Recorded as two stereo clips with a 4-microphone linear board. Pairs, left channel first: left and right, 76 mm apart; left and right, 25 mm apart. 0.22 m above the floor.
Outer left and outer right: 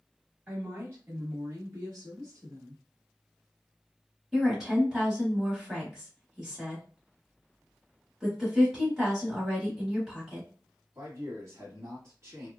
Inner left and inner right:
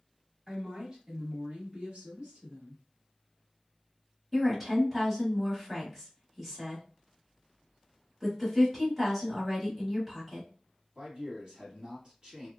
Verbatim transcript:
I might, in the morning, be of service to them. Here are ten thousand more francs, he said. With the fifteen thousand already in your pocket. Five years had not changed.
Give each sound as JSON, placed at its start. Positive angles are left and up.
{"t": 0.5, "sound": "a woman speaking", "side_deg": -20, "distance_m": 1.0}
{"t": 4.3, "sound": "a woman speaking", "side_deg": -5, "distance_m": 1.1}
{"t": 10.9, "sound": "a man speaking", "side_deg": -40, "distance_m": 1.5}